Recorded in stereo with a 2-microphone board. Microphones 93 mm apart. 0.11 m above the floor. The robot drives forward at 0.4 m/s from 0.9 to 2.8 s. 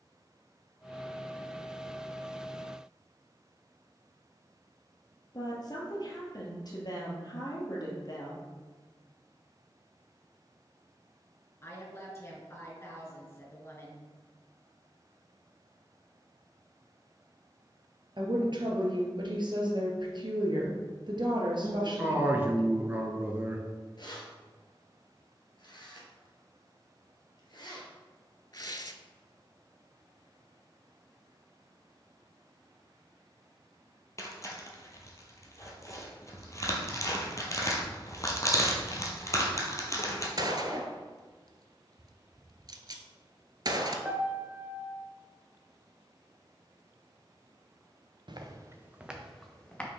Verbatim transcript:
But something happened to them, hybrided them. I wouldn't trouble you, but he says they're peculiar. The daughter Who especially. are you, our brother?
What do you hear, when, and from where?
5.3 s a woman speaking: 45° left (ahead or behind), 2 m
11.6 s a woman speaking: 30° left (ahead or behind), 1.7 m
18.2 s a woman speaking: 55° right (ahead or behind), 1.7 m
21.6 s a man speaking: 20° right (ahead or behind), 1.1 m
24.0 s keys jangling: 50° left (ahead or behind), 1.7 m
28.5 s tearing paper: 45° left (ahead or behind), 0.5 m
34.2 s tearing paper: 35° left (ahead or behind), 1.4 m
40.4 s a gunshot: 45° right (ahead or behind), 0.7 m
44.0 s a piano: 20° right (ahead or behind), 0.6 m
48.3 s footsteps: 50° right (ahead or behind), 1.1 m; by 49.9 s 10° left (ahead or behind), 2 m